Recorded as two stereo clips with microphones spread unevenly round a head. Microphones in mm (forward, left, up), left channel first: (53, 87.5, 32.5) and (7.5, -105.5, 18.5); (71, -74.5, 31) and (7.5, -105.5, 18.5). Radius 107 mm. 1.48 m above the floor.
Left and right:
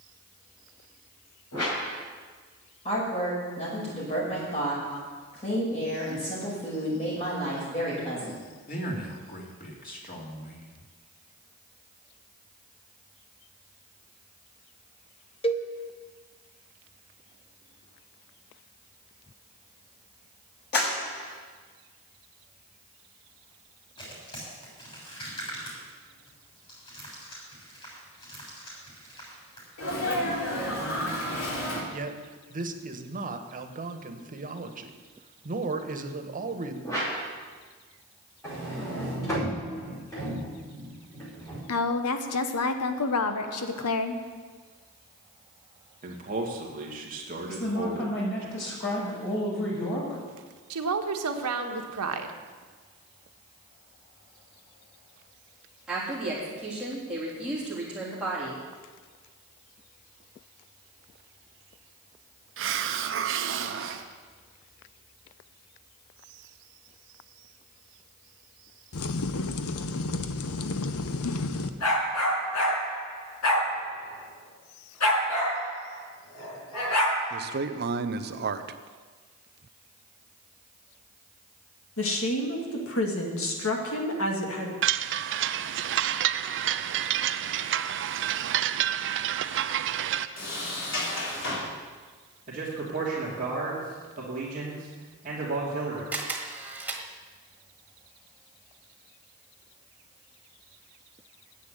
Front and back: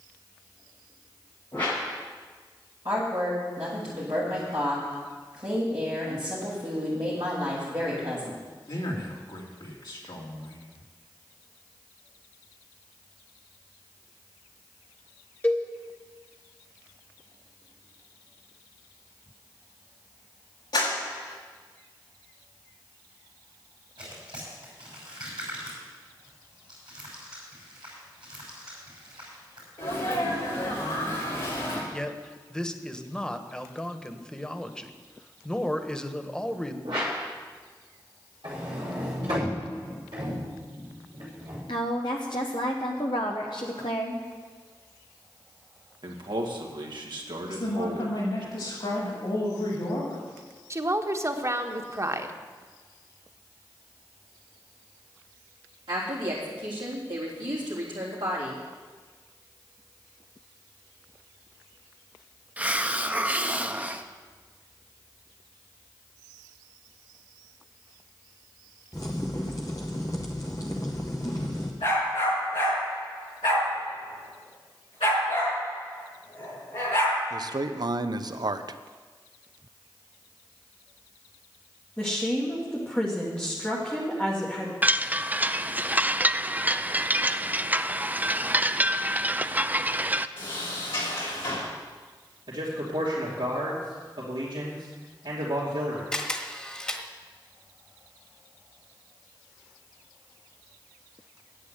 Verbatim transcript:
Hard work, nothing to divert my thought, clean air and simple food made my life very pleasant. There now, great big strong lady. Yet, this is not Algonquin theology, nor is it at all written. Oh, that's just like Uncle Robert, she declared. Impulsively, she started. Is the mark on my neck described all over York? She walled herself round with pride. After the execution, they refused to return the body. The straight line is art. The shame of the prison struck him as it had... A just proportion of guards, of legions, and of auxiliaries.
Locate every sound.
1.5 s a whoosh: 90° left, 6 m
2.9 s a woman speaking: 140° left, 6.5 m
8.7 s a man speaking: 30° left, 3 m
15.4 s a cowbell: 50° left, 0.9 m
20.7 s a clap: 40° left, 6 m
24.0 s tearing paper: 145° left, 7.5 m
29.8 s a sneeze: 60° left, 4 m
31.9 s a man speaking: 55° right, 1.3 m
36.8 s a whoosh: 155° left, 3.5 m
38.4 s a sliding door: 155° left, 5 m
41.7 s a woman speaking: 80° left, 1.1 m
46.0 s a man speaking: 155° right, 2 m
47.5 s a woman speaking: 50° left, 6 m
50.7 s a woman speaking: 105° right, 1.4 m
55.9 s a woman speaking: 170° left, 3.5 m
62.6 s a hiss: 85° right, 0.9 m
68.9 s a crack: 90° left, 0.6 m
71.8 s a dog barking: 75° left, 6.5 m
77.3 s a man speaking: 140° right, 0.7 m
82.0 s a woman speaking: 110° left, 2 m
84.8 s a chime: 90° right, 0.5 m
90.4 s a sliding door: 55° left, 3.5 m
92.5 s a man speaking: 160° right, 3 m
96.1 s a camera shutter: 20° right, 1.4 m